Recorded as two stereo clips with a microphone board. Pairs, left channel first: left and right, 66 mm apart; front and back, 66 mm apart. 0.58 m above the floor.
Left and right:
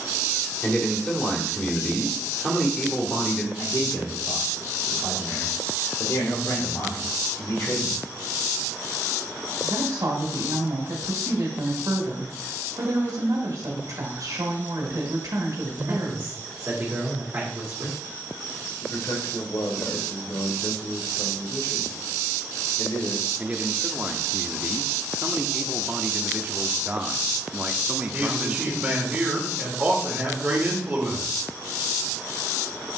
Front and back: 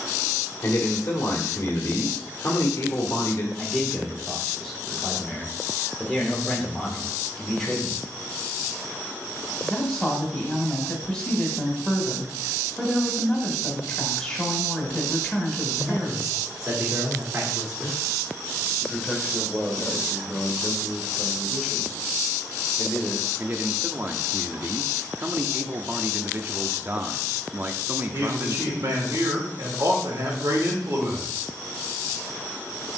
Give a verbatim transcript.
And in civilized communities, how many able-bodied... I did go to the doctor, the fight there, but they are no friend of mine. You betrayed me. Then saw that the animal had proceeded no further, for there was another set of tracks showing where it had returned to the prairie. Said the girl in a frightened whisper. The protection of wildlife is not simply a composition. It is. And yet in civilized communities, so many able-bodied individuals die, like so many... He is the chief man here, and often have great influence.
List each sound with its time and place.
0.6 s a man speaking: 20° left, 1.7 m
3.6 s a man speaking: 80° left, 2 m
9.6 s a woman speaking: 80° right, 1.9 m
15.8 s a man speaking: 130° right, 1.9 m
18.8 s a man speaking: 85° left, 2.0 m
23.4 s a man speaking: 140° right, 0.7 m
28.1 s a man speaking: 155° right, 2 m